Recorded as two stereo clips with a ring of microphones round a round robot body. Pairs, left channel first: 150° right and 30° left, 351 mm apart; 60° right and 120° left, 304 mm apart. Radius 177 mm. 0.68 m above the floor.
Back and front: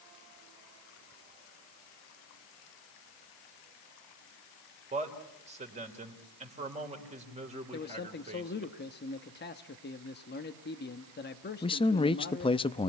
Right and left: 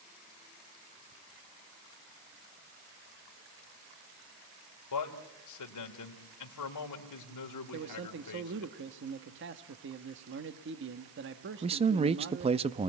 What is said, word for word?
But, said Denton, and for a moment his miserably There was something so ludicrous in the catastrophe of this learned plebeian that I burst We soon reached the place appointed.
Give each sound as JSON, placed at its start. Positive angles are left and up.
{"t": 4.9, "sound": "a man speaking", "azimuth_deg": -40, "distance_m": 3.0}
{"t": 7.7, "sound": "a man speaking", "azimuth_deg": 160, "distance_m": 1.1}
{"t": 11.6, "sound": "a man speaking", "azimuth_deg": 155, "distance_m": 0.5}